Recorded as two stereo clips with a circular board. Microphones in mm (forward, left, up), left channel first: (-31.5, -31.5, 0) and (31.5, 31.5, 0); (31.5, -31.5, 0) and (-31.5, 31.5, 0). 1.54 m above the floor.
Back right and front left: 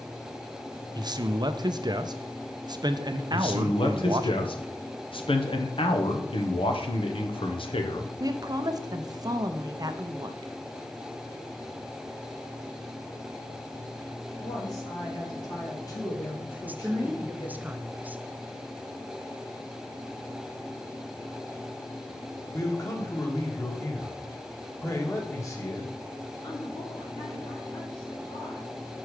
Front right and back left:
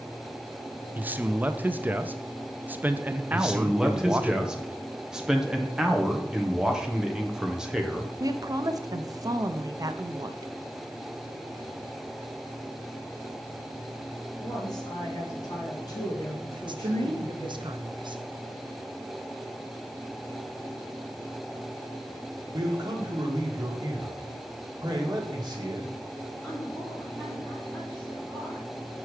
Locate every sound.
0.9 s a man speaking: 70° left, 0.5 m
3.3 s a man speaking: 145° right, 1.0 m
8.2 s a woman speaking: 90° left, 0.6 m
14.4 s a woman speaking: 90° right, 2.5 m
16.5 s a woman speaking: 115° left, 0.6 m
22.5 s a man speaking: 175° left, 1.6 m
26.4 s a woman speaking: 120° right, 3.5 m